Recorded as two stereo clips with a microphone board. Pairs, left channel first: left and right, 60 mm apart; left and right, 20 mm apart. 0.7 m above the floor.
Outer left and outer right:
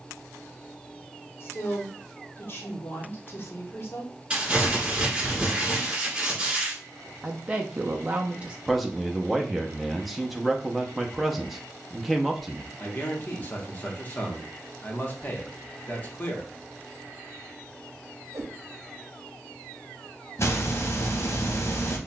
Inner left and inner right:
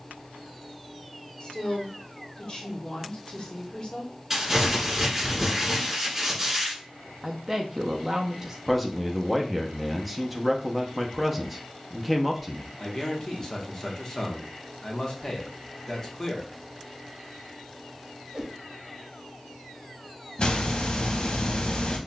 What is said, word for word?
Still, did she want to save herself? I beg you'll allow me to... Presently, the white-haired man seemed to recollect my presence and came up to me. I guarantee such and such a sum. I must pay it. That's clear.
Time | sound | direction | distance
1.4 | a woman speaking | 45° left (ahead or behind) | 1.1 m
4.3 | crumpling | 15° right (ahead or behind) | 1.7 m
7.2 | a woman speaking | 20° right (ahead or behind) | 0.5 m
8.7 | a man speaking | centre (ahead or behind) | 0.6 m
12.8 | a man speaking | 30° left (ahead or behind) | 1.1 m
18.3 | a whoosh | 60° right (ahead or behind) | 0.7 m
20.4 | a hiss | 50° left (ahead or behind) | 0.7 m